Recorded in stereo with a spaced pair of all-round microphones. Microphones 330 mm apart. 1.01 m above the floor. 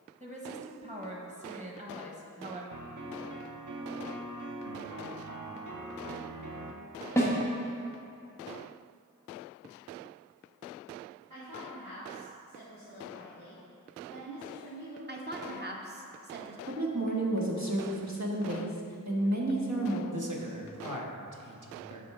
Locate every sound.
0.2 s a woman speaking: 20° right (ahead or behind), 1.2 m
2.7 s a piano: 65° right (ahead or behind), 0.6 m
7.2 s a snare drum: 10° left (ahead or behind), 1.1 m
11.3 s a woman speaking: 80° right, 2.5 m
15.1 s a woman speaking: 30° right (ahead or behind), 0.5 m
16.7 s a woman speaking: 55° right (ahead or behind), 1.3 m
20.1 s a man speaking: 65° right (ahead or behind), 1.0 m